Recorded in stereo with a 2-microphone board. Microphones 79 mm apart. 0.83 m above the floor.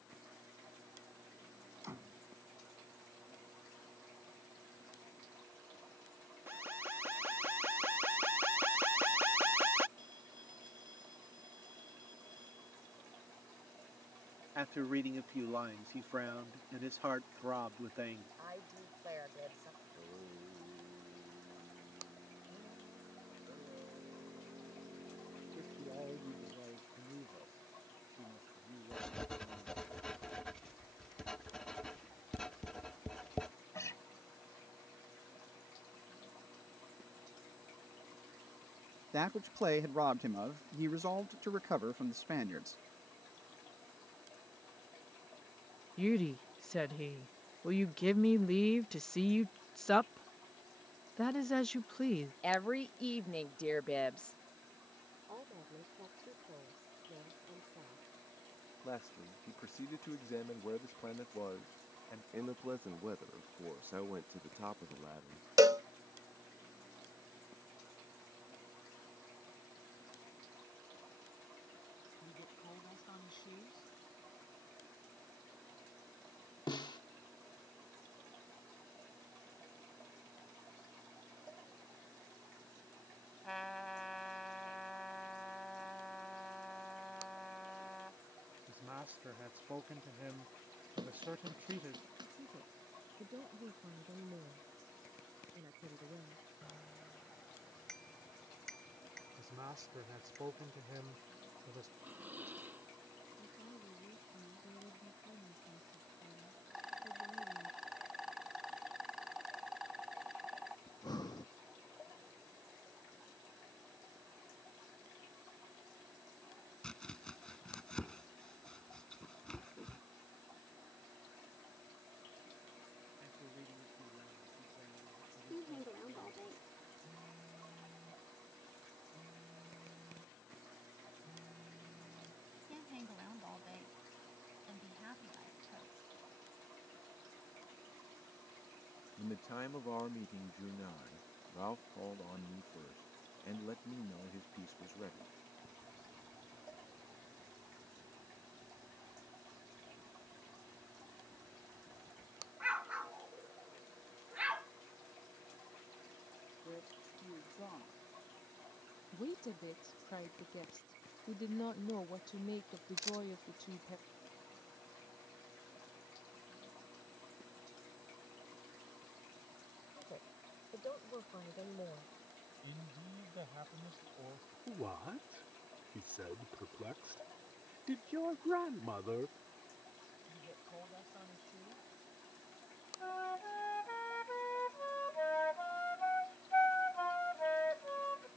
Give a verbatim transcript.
After reading a few lines, he frowned, and his heart throbbed with anger. I declare there's something. If the all you desire to move us, we must rewrite. That which Clay had robbed him of, he resolved to recover from the Spaniards. Beauty, said he, will you give me leave to see you sup? That is as you please. Every evening, dear Bibbs. All Badley kept two poles, north and south. Lastly, he proceeded to examine where this planet was, and in the pleasant weather, of course, I went to the top of the ladder. You get coal dust on his shoes? His master had spoken to him of a certain treatise. Keep it, but don't work on it any more. Then I put it away. His master had spoken to him of a... If I were with you, there would be homelessness of clothes. After reading a few lines, he frowned. You hang around all day. Can't hang around all day and be happy, I suppose. When the time of our meeting drew nigh, Ralph called on me first, and let me know his piece was ready. But you're gone. Wait a bit, cried the guest, who did not know what to make of the joy of the two parents. Keep it, but don't work on it any more. Indeed, the happiness or... What? He said, perplexed. Did your grandmother... You get coal dust on his shoes?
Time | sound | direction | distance
1.8 | a door slam | 35° right (ahead or behind) | ?
6.5 | an alarm | 30° right (ahead or behind) | ?
10.0 | a phone ringing | 75° right (ahead or behind) | ?
14.6 | a man speaking | 35° right (ahead or behind) | ?
18.4 | a woman speaking | 40° right (ahead or behind) | ?
19.8 | singing | 65° right (ahead or behind) | ?
25.6 | a man speaking | 45° right (ahead or behind) | ?
28.9 | writing | 10° left (ahead or behind) | ?
33.7 | a guitar | 40° left (ahead or behind) | ?
39.1 | a man speaking | 40° right (ahead or behind) | ?
46.0 | a woman speaking | 5° left (ahead or behind) | ?
52.4 | a woman speaking | 15° left (ahead or behind) | ?
55.3 | a woman speaking | 50° right (ahead or behind) | ?
58.8 | a man speaking | 40° left (ahead or behind) | ?
62.3 | a man speaking | 25° right (ahead or behind) | ?
65.6 | a cowbell | 50° right (ahead or behind) | ?
72.2 | a man speaking | 70° left (ahead or behind) | ?
76.7 | a snare drum | 70° left (ahead or behind) | ?
83.4 | a trumpet | 5° left (ahead or behind) | ?
88.7 | a man speaking | 20° right (ahead or behind) | ?
91.0 | running footsteps | 65° right (ahead or behind) | ?
92.4 | a woman speaking | 50° right (ahead or behind) | ?
96.6 | a bicycle bell | 5° left (ahead or behind) | ?
99.4 | a man speaking | 55° right (ahead or behind) | ?
102.0 | dishes clattering | 20° right (ahead or behind) | ?
103.4 | a woman speaking | 80° left | ?
106.7 | a rattle | 5° right (ahead or behind) | ?
110.9 | breathing | 55° left (ahead or behind) | ?
116.8 | chopping | 10° left (ahead or behind) | ?
123.2 | a man speaking | 20° right (ahead or behind) | ?
125.5 | a woman speaking | 20° left (ahead or behind) | ?
127.0 | a phone buzzing | centre (ahead or behind) | ?
132.7 | a woman speaking | 10° right (ahead or behind) | ?
139.2 | a man speaking | 45° left (ahead or behind) | ?
145.7 | ticking | 65° right (ahead or behind) | ?
152.6 | an explosion | 15° right (ahead or behind) | ?
156.6 | a woman speaking | 30° left (ahead or behind) | ?
159.1 | a woman speaking | 65° left (ahead or behind) | ?
163.0 | a camera shutter | 45° right (ahead or behind) | ?
169.9 | a woman speaking | 60° left (ahead or behind) | ?
172.6 | a man speaking | 75° right (ahead or behind) | ?
174.7 | a man speaking | 20° right (ahead or behind) | ?
180.3 | a man speaking | 5° left (ahead or behind) | ?
183.0 | a flute | 20° left (ahead or behind) | ?